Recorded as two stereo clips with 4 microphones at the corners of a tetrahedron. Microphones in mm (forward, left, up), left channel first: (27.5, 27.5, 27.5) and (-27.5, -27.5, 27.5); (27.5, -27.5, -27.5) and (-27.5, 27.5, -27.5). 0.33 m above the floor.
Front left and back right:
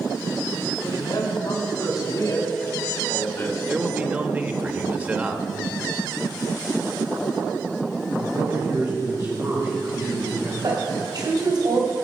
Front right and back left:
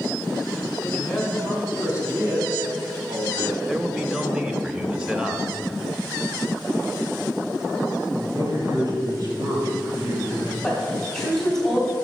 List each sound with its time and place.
0.8 s a man speaking: 50° left, 2.5 m; by 3.6 s 100° left, 2 m
3.7 s a man speaking: 165° right, 0.9 m
8.1 s a man speaking: straight behind, 4 m
10.6 s a woman speaking: 130° right, 2.5 m